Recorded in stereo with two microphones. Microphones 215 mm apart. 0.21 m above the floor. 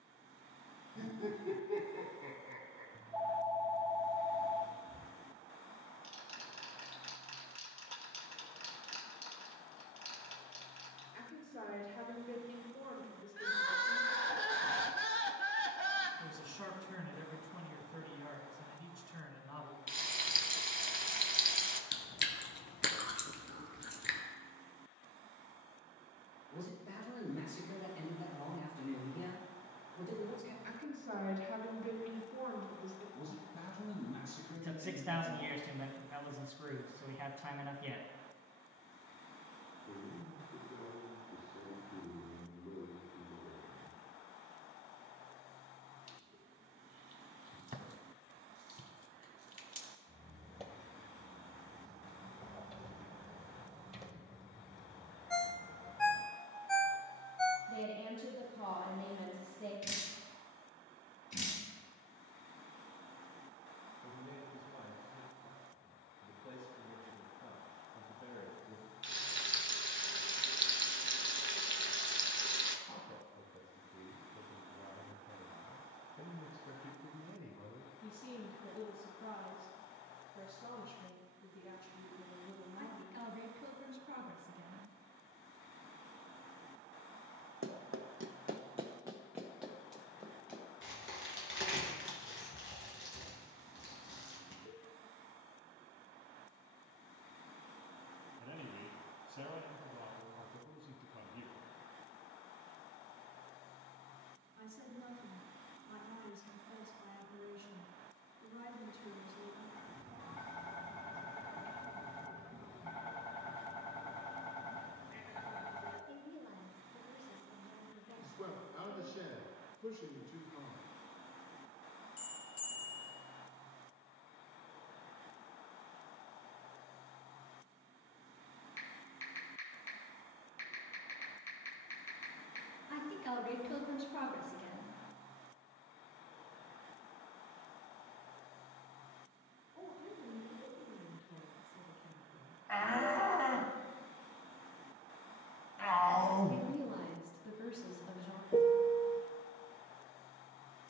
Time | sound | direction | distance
0.9 | laughter | 25° right (ahead or behind) | 1.7 m
2.9 | a phone ringing | 10° right (ahead or behind) | 0.7 m
4.9 | ticking | 25° right (ahead or behind) | 1.3 m
11.1 | a woman speaking | 35° left (ahead or behind) | 2.5 m
13.4 | crying | 65° right (ahead or behind) | 0.9 m
16.2 | a man speaking | 15° left (ahead or behind) | 2 m
19.9 | frying | 40° right (ahead or behind) | 0.5 m
21.9 | chewing | 50° left (ahead or behind) | 0.9 m
26.5 | a man speaking | 50° left (ahead or behind) | 4 m
30.6 | a woman speaking | 35° right (ahead or behind) | 1.8 m
33.1 | a man speaking | 30° left (ahead or behind) | 1.8 m
34.6 | a man speaking | 10° right (ahead or behind) | 1.5 m
39.9 | a man speaking | 60° left (ahead or behind) | 3.5 m
46.1 | crushing | 35° right (ahead or behind) | 1.2 m
50.1 | a squeak | centre (ahead or behind) | 1.3 m
55.3 | a ringtone | centre (ahead or behind) | 0.6 m
57.7 | a woman speaking | 20° left (ahead or behind) | 1.5 m
59.8 | dripping | 30° left (ahead or behind) | 2 m
64.0 | a man speaking | 25° left (ahead or behind) | 1.5 m
69.0 | frying | 55° right (ahead or behind) | 0.6 m
72.9 | a man speaking | 30° left (ahead or behind) | 1.3 m
78.0 | a woman speaking | 45° left (ahead or behind) | 2 m
82.8 | a woman speaking | 45° right (ahead or behind) | 1.6 m
87.6 | running footsteps | 65° right (ahead or behind) | 0.9 m
90.8 | a crack | 60° left (ahead or behind) | 1.9 m
94.7 | a cowbell | 35° left (ahead or behind) | 1.0 m
98.4 | a man speaking | 25° right (ahead or behind) | 1.4 m
104.6 | a woman speaking | 45° right (ahead or behind) | 2 m
109.8 | tapping | 10° right (ahead or behind) | 1.5 m
116.1 | a woman speaking | 55° left (ahead or behind) | 2.5 m
118.2 | a man speaking | 20° left (ahead or behind) | 2.5 m
122.2 | a bell | 75° left (ahead or behind) | 2.5 m
128.8 | typing on a keyboard | 10° left (ahead or behind) | 1.5 m
132.9 | a woman speaking | 45° left (ahead or behind) | 3 m
139.8 | a woman speaking | 10° right (ahead or behind) | 1.3 m
142.7 | a shout | 10° left (ahead or behind) | 1.1 m
146.5 | a woman speaking | 45° left (ahead or behind) | 2.5 m
148.5 | a piano | 20° left (ahead or behind) | 0.6 m